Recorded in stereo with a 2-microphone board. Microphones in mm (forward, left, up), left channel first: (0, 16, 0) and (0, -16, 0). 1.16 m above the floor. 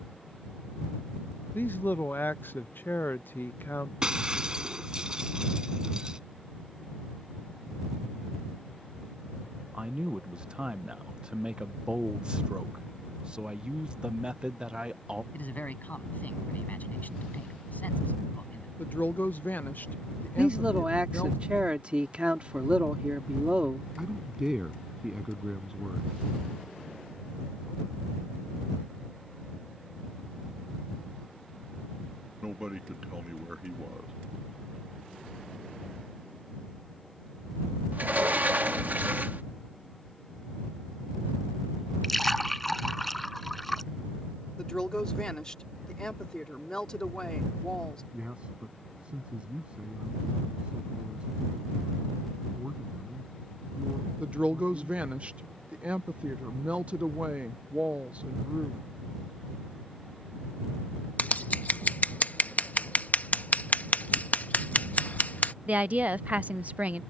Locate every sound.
1.5 s a man speaking: 80° left
4.0 s breaking glass: 25° right (ahead or behind)
9.7 s a man speaking: 30° right (ahead or behind)
15.3 s a man speaking: 55° left (ahead or behind)
18.8 s a woman speaking: 65° left (ahead or behind)
20.4 s a man speaking: 35° right (ahead or behind)
24.0 s a man speaking: 20° right (ahead or behind)
32.4 s a man speaking: 25° right (ahead or behind)
37.9 s a sliding door: 60° right (ahead or behind)
42.0 s a splash: 5° left (ahead or behind)
44.6 s a woman speaking: 25° left (ahead or behind)
48.1 s a man speaking: 35° right (ahead or behind)
54.2 s a woman speaking: 40° right (ahead or behind)
61.2 s scissors: 55° left (ahead or behind)
65.7 s a woman speaking: 50° right (ahead or behind)